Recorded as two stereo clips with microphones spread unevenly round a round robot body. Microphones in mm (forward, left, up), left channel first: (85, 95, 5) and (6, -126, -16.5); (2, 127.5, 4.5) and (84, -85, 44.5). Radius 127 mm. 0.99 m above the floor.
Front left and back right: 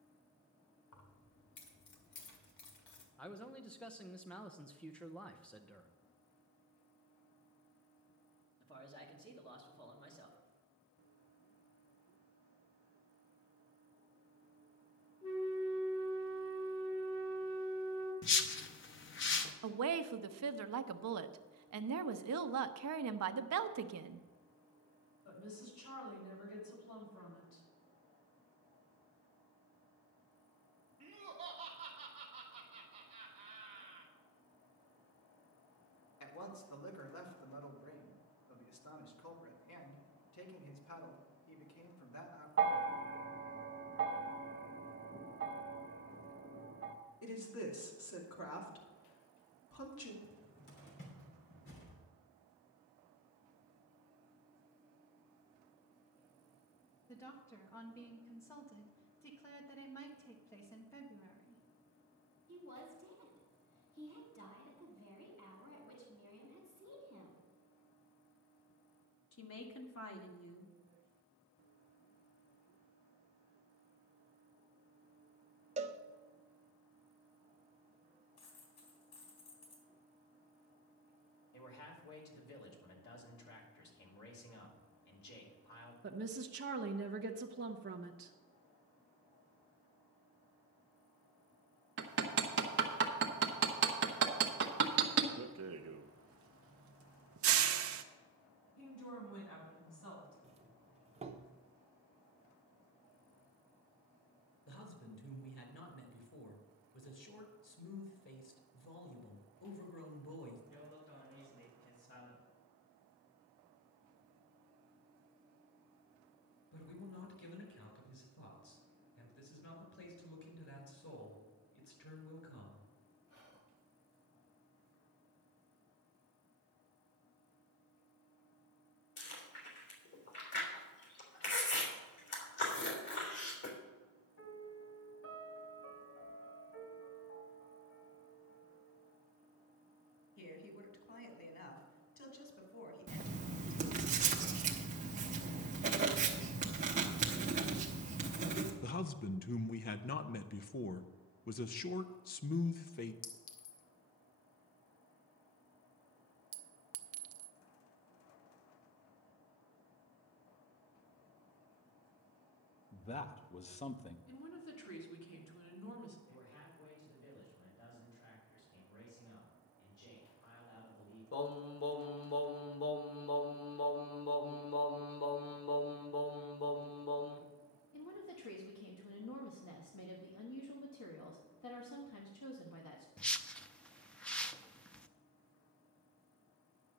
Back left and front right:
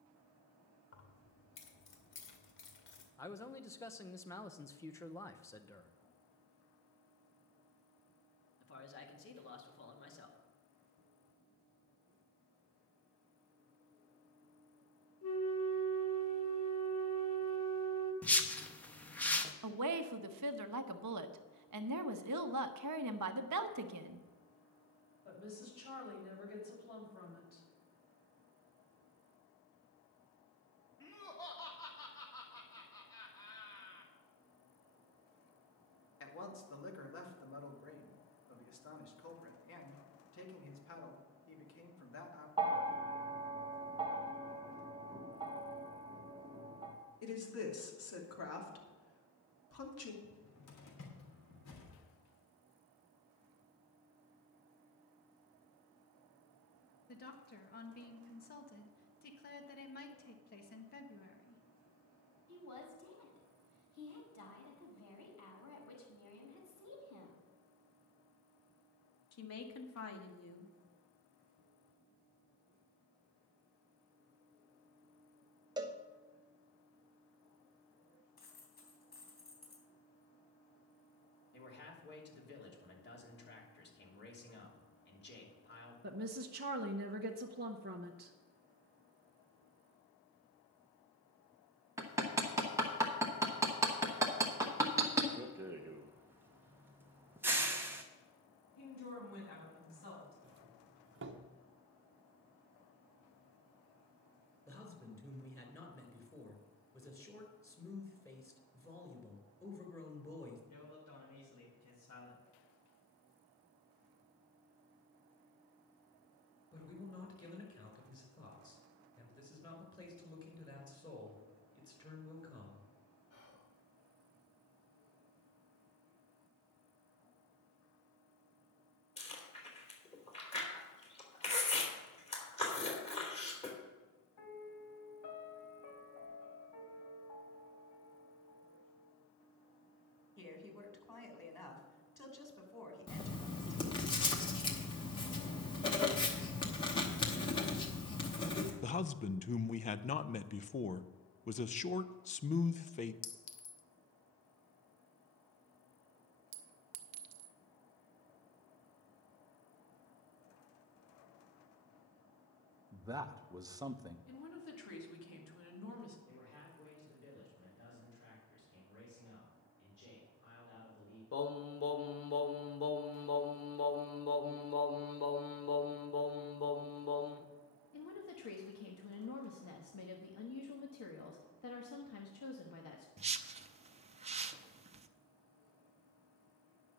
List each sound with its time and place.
0.9 s keys jangling: 75° left, 2 m
3.2 s a man speaking: 160° left, 0.7 m
8.6 s a man speaking: 145° left, 1.8 m
15.2 s a flute: 135° left, 2.5 m
18.2 s a whoosh: 30° left, 1.0 m
19.6 s a woman speaking: 95° right, 0.8 m
25.2 s a woman speaking: 65° left, 6 m
31.0 s laughter: 175° right, 1.4 m
36.2 s a man speaking: 95° left, 2 m
42.6 s a bell: 145° right, 1.2 m
47.2 s a woman speaking: 110° left, 2.5 m
50.2 s a cupboard door: 120° left, 3 m
57.1 s a woman speaking: 150° left, 1.4 m
62.5 s a woman speaking: 125° left, 4.5 m
69.3 s a woman speaking: 110° left, 1.6 m
75.8 s a cowbell: 145° right, 0.7 m
78.4 s a dropped coin: 60° left, 3.5 m
81.5 s a man speaking: 75° left, 3 m
86.0 s a woman speaking: 115° right, 0.7 m
92.0 s hammering: 150° right, 1.0 m
95.4 s a rattle: 150° right, 0.7 m
98.8 s a woman speaking: 95° left, 5.5 m
100.4 s a doorbell: 70° right, 1.0 m
104.7 s a man speaking: 35° left, 3.5 m
110.7 s a man speaking: 120° left, 3 m
116.7 s a man speaking: 40° left, 5.5 m
123.3 s whispering: 105° left, 4 m
129.2 s chewing: 50° left, 3.5 m
134.4 s a piano: 110° left, 2 m
140.4 s a woman speaking: 35° left, 3 m
143.1 s writing: 175° right, 0.9 m
148.8 s a man speaking: 105° left, 0.5 m
153.2 s a clink: 105° left, 1.0 m
156.5 s a clink: 80° right, 0.6 m
162.9 s a man speaking: 10° left, 0.7 m
164.3 s a woman speaking: 110° left, 2 m
166.3 s a man speaking: 80° left, 3.5 m
171.3 s singing: 85° left, 1.0 m
177.9 s a woman speaking: 100° left, 1.2 m
183.2 s a whoosh: 15° right, 0.6 m